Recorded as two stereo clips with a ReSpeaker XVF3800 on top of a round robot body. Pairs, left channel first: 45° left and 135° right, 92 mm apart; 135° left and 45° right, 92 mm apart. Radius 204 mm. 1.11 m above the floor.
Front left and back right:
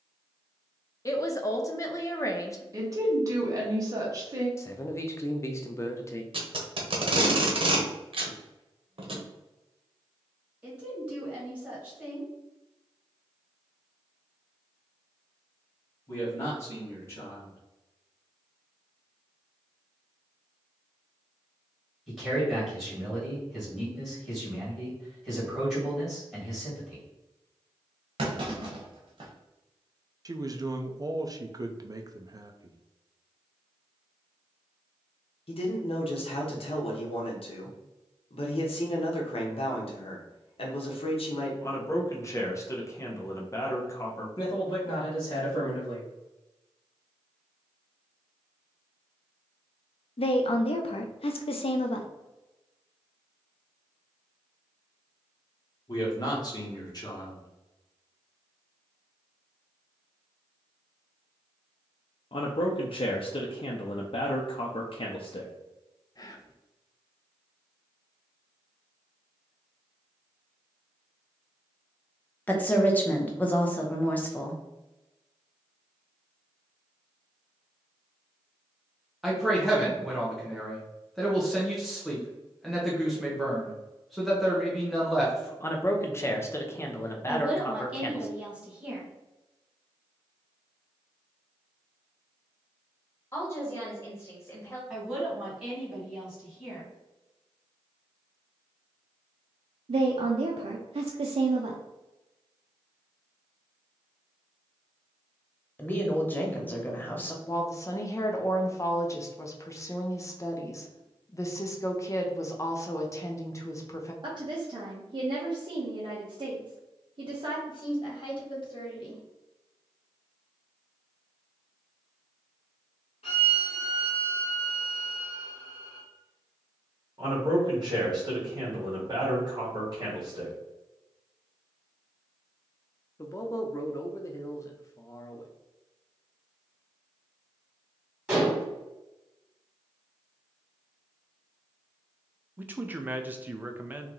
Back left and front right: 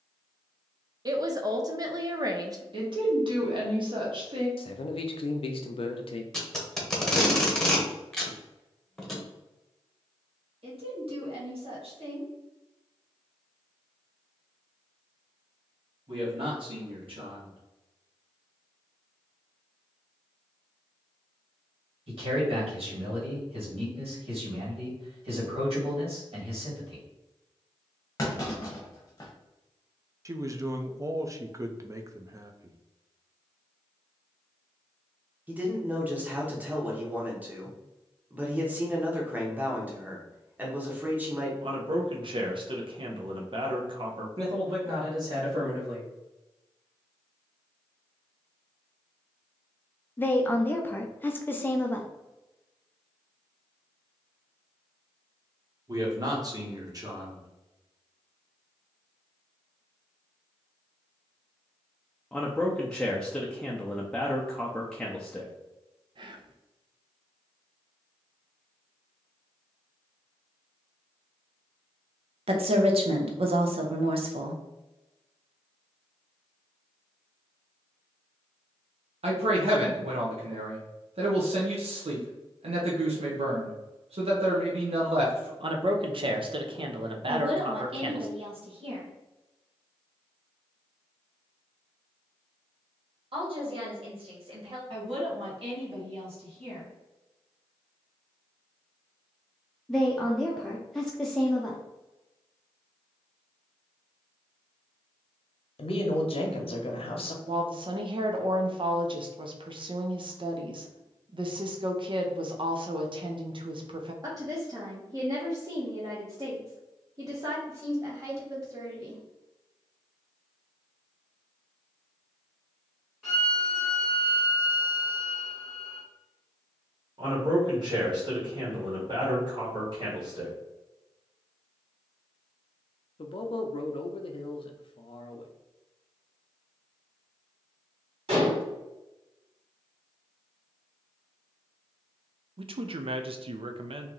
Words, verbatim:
It was ultimately arranged It didn't do any such thing. Seven of each clean beast and bird to take. It didn't do any such thing. We have not seen your child. He carried back his humility, his meekness, his humanity, his approachableness, and his sympathy. She was doing all she could to make them happy. He didn't know just how to tell what he wanted to, but he had seen another crane bowing to her, and was afraid she might. On a broken chair stood a candle in a battered copper. Smith Oldwick nodded his head affirmatively. They, on their part, ask the same of us. We have not seen your child. On a broken chair stood a candle in a battered copper candlestick. But Sir Richmond was also remorseful. I pray heaven, went on the canary, that it will send you to sleep, and that the goose may burn, so that there may be none left. For... On a broken chair stood a candle in a battered copper candlestick. I wouldn't want anybody else to hear. All Josiana's instincts impelled. I wouldn't want anybody else to hear. They, on their part, ask the same of us. Me and old Jenkins are going to have some. While the sunny-haired ornithologist was pursuing his studies, the Cisco Kid was also attending to his profession. Up to this time, he had never seen the United States. He decided it seemed the height of absurdity. On a broken chair stood a candle in a battered copper candlestick. The boat rode over the hills and far away. Which would your majesty recommend?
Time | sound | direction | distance
1.1 | a woman speaking | 5° right | 0.7 m
2.7 | a woman speaking | 80° right | 1.3 m
4.6 | a man speaking | 110° left | 0.5 m
6.3 | tape being pulled | 140° right | 1.1 m
10.6 | a woman speaking | 55° right | 2.0 m
16.1 | a man speaking | 15° right | 1.6 m
22.1 | a man speaking | 50° right | 1.9 m
28.2 | a clunk | 160° right | 0.8 m
30.2 | a man speaking | 95° right | 0.7 m
35.5 | a man speaking | 30° left | 0.9 m
41.6 | a man speaking | 15° right | 0.9 m
44.4 | a man speaking | straight ahead | 1.1 m
50.2 | a woman speaking | 65° left | 0.6 m
55.9 | a man speaking | 5° left | 1.5 m
62.3 | a man speaking | 55° left | 0.7 m
66.2 | whispering | 5° right | 0.5 m
72.5 | a woman speaking | 25° right | 0.6 m
79.2 | a man speaking | 45° right | 0.8 m
85.6 | a man speaking | 15° right | 0.7 m
87.3 | a woman speaking | 55° right | 1.2 m
93.3 | a woman speaking | 15° right | 1.5 m
94.9 | a woman speaking | 50° right | 2.0 m
99.9 | a woman speaking | 140° right | 0.5 m
105.8 | a woman speaking | 115° left | 0.9 m
107.4 | a woman speaking | 10° right | 0.6 m
114.2 | a woman speaking | 95° right | 0.9 m
117.7 | a woman speaking | 10° left | 1.8 m
123.2 | a violin | 45° left | 1.1 m
127.2 | a man speaking | 80° right | 1.5 m
133.2 | a man speaking | 105° left | 0.6 m
138.3 | dishes clattering | 55° right | 2.0 m
142.6 | a man speaking | 65° right | 0.5 m